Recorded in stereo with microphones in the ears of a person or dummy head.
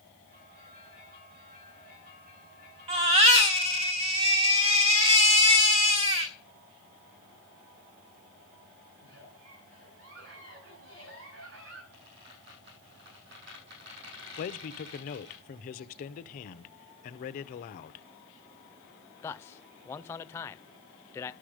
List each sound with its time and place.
0.2 s a bell: 55° right (ahead or behind), 9 m
2.9 s a baby crying: 35° right (ahead or behind), 1.4 m
9.0 s a giggle: 75° right (ahead or behind), 4 m
11.9 s a squeak: 60° right (ahead or behind), 5 m
14.4 s a man speaking: 40° left (ahead or behind), 0.7 m
19.2 s a man speaking: 10° left (ahead or behind), 0.6 m